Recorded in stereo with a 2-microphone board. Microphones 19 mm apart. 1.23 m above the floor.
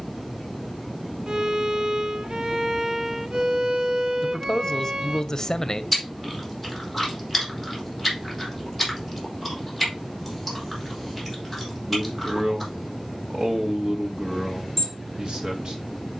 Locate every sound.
1.3 s a violin: 40° right (ahead or behind), 0.5 m
4.2 s a man speaking: 25° left (ahead or behind), 0.7 m
5.9 s chewing: centre (ahead or behind), 4 m
11.9 s a man speaking: 55° right (ahead or behind), 1.7 m
14.8 s an alarm: 25° left (ahead or behind), 3.5 m